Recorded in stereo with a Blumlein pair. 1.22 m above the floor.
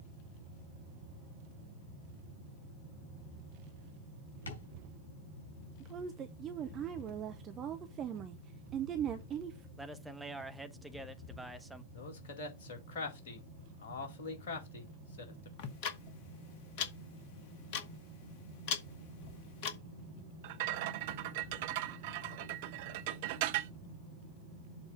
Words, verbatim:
Suppose that you and I were left of all the family and didn't have any... F Let us then lay our heads together to devise some... Those cadets are crafty. Awfully crafty, said Hector.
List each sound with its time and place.
4.5 s tapping: 70° left, 3 m
5.8 s a woman speaking: 30° right, 0.8 m
9.8 s a man speaking: 5° right, 0.9 m
11.9 s a man speaking: 55° left, 2 m
15.6 s ticking: 45° left, 1.0 m
20.4 s a rattle: 50° right, 0.5 m